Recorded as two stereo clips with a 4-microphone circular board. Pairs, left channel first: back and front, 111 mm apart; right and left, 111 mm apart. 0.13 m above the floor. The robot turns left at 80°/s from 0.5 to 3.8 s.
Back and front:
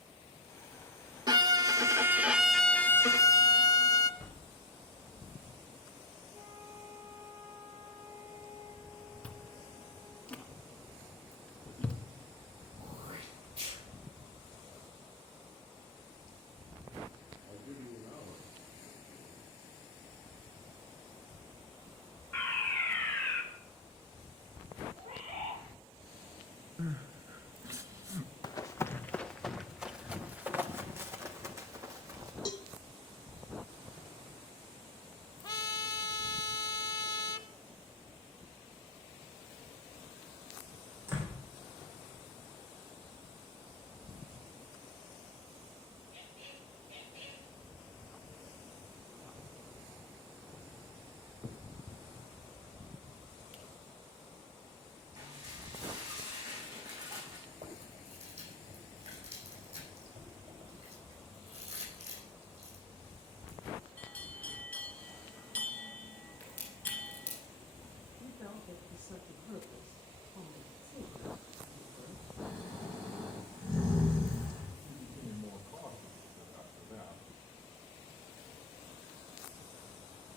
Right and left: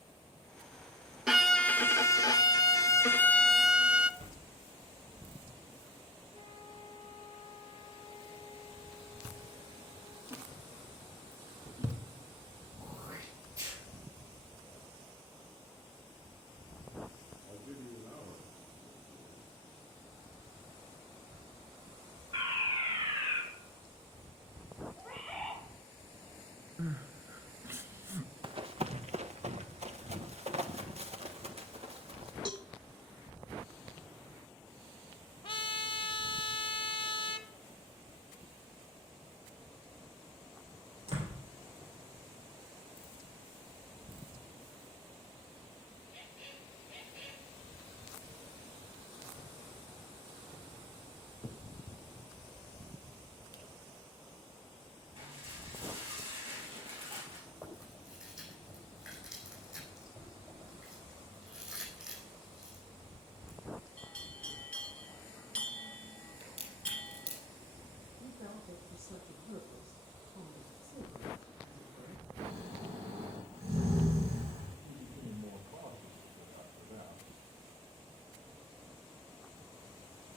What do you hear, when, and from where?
1.3 s a violin: 10° left, 0.6 m; by 4.1 s 165° left, 0.6 m
4.2 s a thud: 105° left, 5 m
6.3 s a flute: 60° left, 5 m
9.2 s chewing: 120° left, 1.5 m
12.8 s throat clearing: 30° left, 5 m
17.4 s a man speaking: 20° left, 2.5 m
22.3 s a fire alarm: 110° left, 3.5 m
25.0 s a bird: 5° right, 6.5 m
26.8 s crying: 40° left, 0.6 m
28.4 s running footsteps: 130° left, 0.9 m; by 32.3 s 60° left, 3 m
32.5 s a cowbell: 130° left, 0.7 m
35.4 s a trumpet: 130° right, 0.8 m
41.1 s a door slam: 70° left, 5 m
46.1 s a squeak: 10° left, 8 m
51.4 s a finger snap: 70° right, 1.2 m
55.2 s dishes clattering: 55° left, 6.5 m
57.5 s chewing: 5° left, 5.5 m
64.0 s a bell: 140° right, 0.6 m
66.4 s a crack: 105° left, 4.5 m
68.2 s a woman speaking: 70° left, 6.5 m
72.4 s snoring: 75° left, 6.5 m
74.8 s a man speaking: 85° left, 4.5 m